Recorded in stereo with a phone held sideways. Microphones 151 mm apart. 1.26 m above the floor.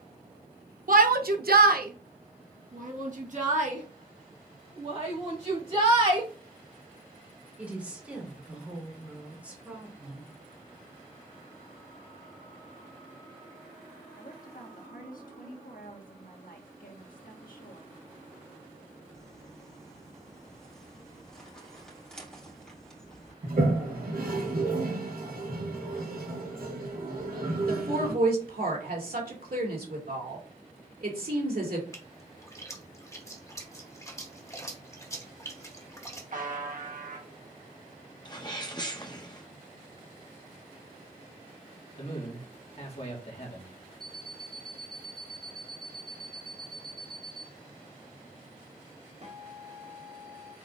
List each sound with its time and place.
0.9 s a shout: 65° right (ahead or behind), 0.8 m; by 6.3 s 40° right (ahead or behind), 3.5 m
7.6 s a woman speaking: 10° right (ahead or behind), 3 m
14.2 s a woman speaking: 65° left (ahead or behind), 1.5 m
19.1 s crumpling: 5° left (ahead or behind), 3 m
23.4 s a toilet flushing: 75° right (ahead or behind), 1.3 m
27.7 s a woman speaking: 75° right (ahead or behind), 2.5 m
31.9 s a splash: 20° left (ahead or behind), 1.0 m
36.3 s a buzzer: 60° right (ahead or behind), 1.4 m
38.2 s a sneeze: 30° left (ahead or behind), 0.6 m
42.0 s a man speaking: 45° left (ahead or behind), 1.7 m
44.0 s an alarm clock: 30° left (ahead or behind), 0.7 m
49.2 s a guitar: 45° right (ahead or behind), 1.3 m